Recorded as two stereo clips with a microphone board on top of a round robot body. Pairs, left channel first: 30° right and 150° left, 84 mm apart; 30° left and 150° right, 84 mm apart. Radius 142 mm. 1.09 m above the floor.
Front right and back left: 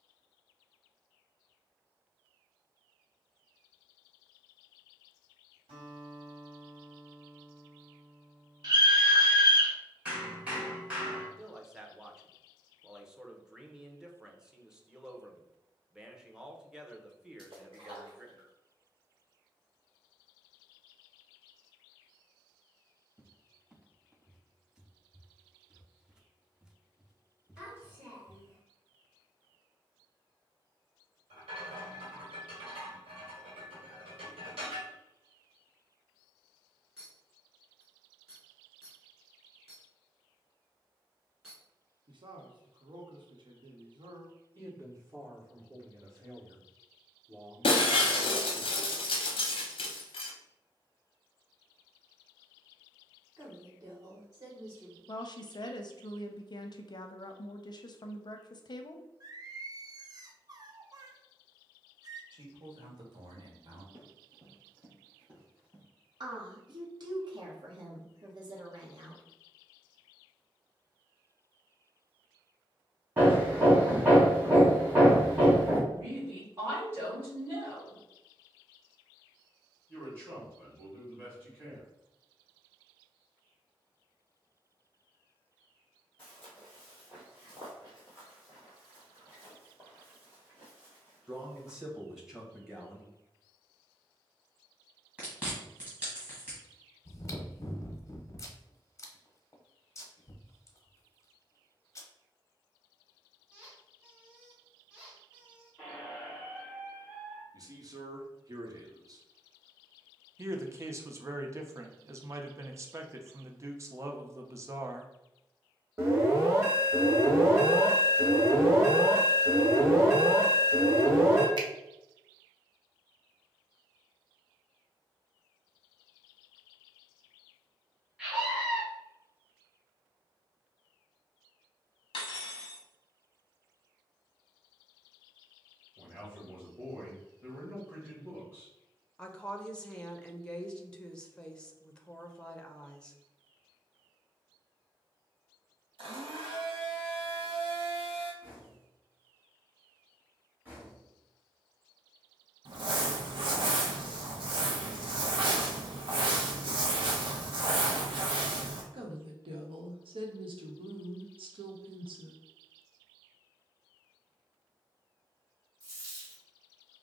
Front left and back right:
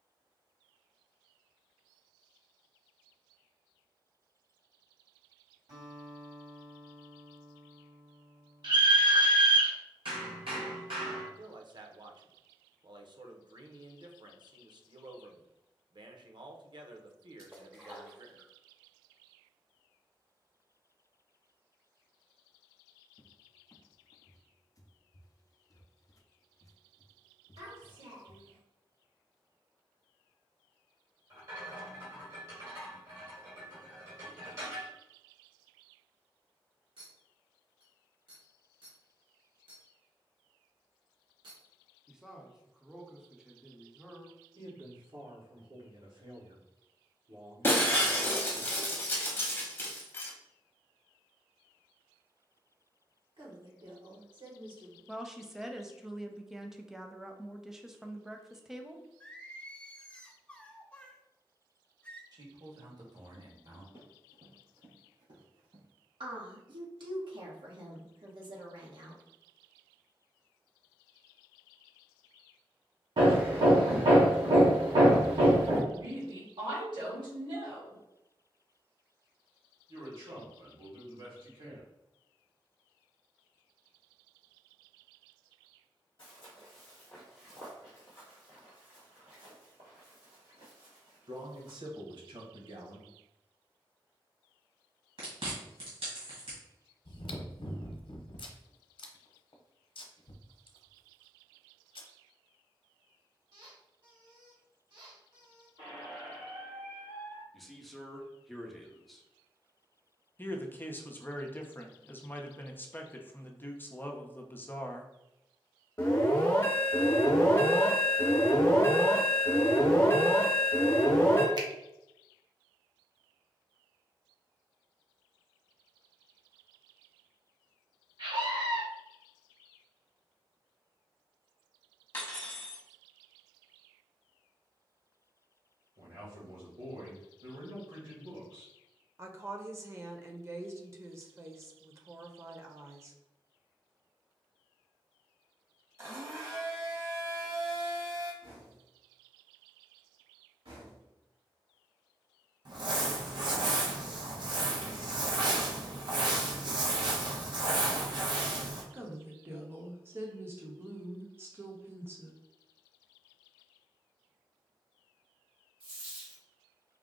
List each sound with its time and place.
5.7 s a guitar: 170° left, 1.5 m
8.6 s a scream: 175° right, 1.4 m
10.1 s hammering: 135° right, 0.5 m
11.4 s a man speaking: 130° right, 0.8 m
17.4 s a splash: 145° left, 1.1 m
23.2 s a cupboard door: 70° left, 0.6 m
27.6 s a child speaking: 140° right, 1.1 m
31.3 s a rattle: 155° left, 1.3 m
37.0 s a clink: 125° right, 1.7 m
42.1 s a man speaking: 130° left, 0.8 m
44.5 s a man speaking: 165° right, 1.7 m
47.6 s breaking glass: 35° right, 0.6 m
53.4 s a woman speaking: 165° right, 2 m
55.1 s a woman speaking: 65° right, 0.5 m
59.2 s singing: 105° left, 0.5 m
62.3 s a man speaking: 175° left, 1.3 m
63.9 s running footsteps: 145° right, 1.4 m
66.2 s a woman speaking: 175° right, 1.0 m
73.2 s hammering: 140° right, 1.1 m
75.9 s a woman speaking: 150° right, 2.0 m
79.9 s a man speaking: 150° right, 2 m
86.2 s footsteps: 45° left, 1.2 m; by 91.8 s 150° right, 3 m
91.3 s a man speaking: 125° right, 1.1 m
95.2 s chewing: 135° right, 1.6 m
97.0 s chewing: 25° left, 0.8 m
103.5 s a squeak: 130° right, 1.4 m
105.8 s a squeak: 120° right, 0.7 m
107.5 s a man speaking: 120° left, 1.0 m
110.4 s a man speaking: 95° left, 0.6 m
116.0 s an alarm: 95° left, 1.1 m
121.6 s a finger snap: 175° left, 0.8 m
128.2 s a scream: 130° right, 1.4 m
132.1 s cutlery clinking: 35° right, 0.7 m
136.0 s a man speaking: 145° right, 1.8 m
139.2 s a woman speaking: 105° right, 0.7 m
146.0 s a blender: 150° left, 1.2 m
148.4 s knocking: 140° right, 1.6 m
152.7 s crumpling: 175° left, 0.5 m
158.9 s a woman speaking: 145° left, 0.9 m
165.8 s a dropped coin: 155° right, 1.3 m